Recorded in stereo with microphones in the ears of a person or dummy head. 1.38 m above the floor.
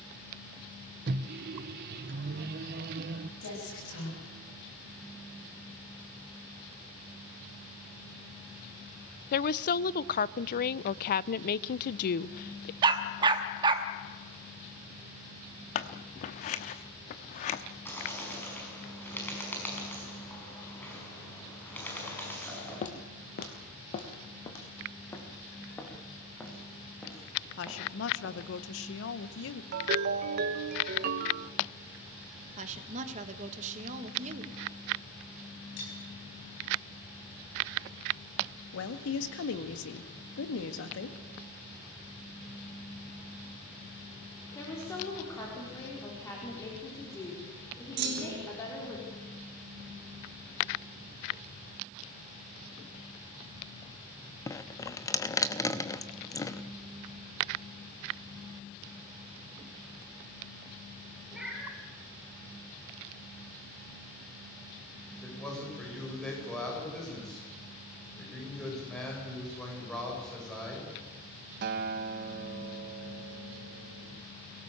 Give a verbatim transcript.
Desktop. There was so little carpentering or cabinet making to do. I should much rather go to Xi'an with you. I should much rather go to Xi'an with you. Well, he is coming, you see. Good news, I think. There was so little carpentry or cabinet making to do that he could make a better room. If it wasn't for you, they'd go out of business. The green goods man who was going to rob says I.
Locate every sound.
1.1 s a microwave: 55° right (ahead or behind), 0.7 m
3.4 s a woman speaking: 85° left, 8 m
9.3 s a woman speaking: 50° left (ahead or behind), 0.6 m
12.8 s a dog barking: 30° right (ahead or behind), 0.9 m
15.8 s scissors: 30° left (ahead or behind), 1.0 m
17.9 s a bird: 10° left (ahead or behind), 6 m
22.8 s footsteps: 35° left (ahead or behind), 1.8 m; by 28.4 s centre (ahead or behind), 7 m
27.6 s a woman speaking: 65° left (ahead or behind), 1.3 m
29.7 s a ringtone: 55° right (ahead or behind), 1.0 m
32.6 s a woman speaking: 40° right (ahead or behind), 1.8 m
35.8 s cutlery clinking: 60° left (ahead or behind), 8.5 m
38.7 s a woman speaking: 70° left (ahead or behind), 1.7 m
44.5 s a woman speaking: 15° left (ahead or behind), 4.5 m
48.0 s a clunk: 55° right (ahead or behind), 1.8 m
54.5 s dripping: 15° left (ahead or behind), 1.0 m
61.3 s a cat meowing: 5° right (ahead or behind), 6 m
65.1 s a man speaking: centre (ahead or behind), 7.5 m
71.6 s a guitar: 55° right (ahead or behind), 0.8 m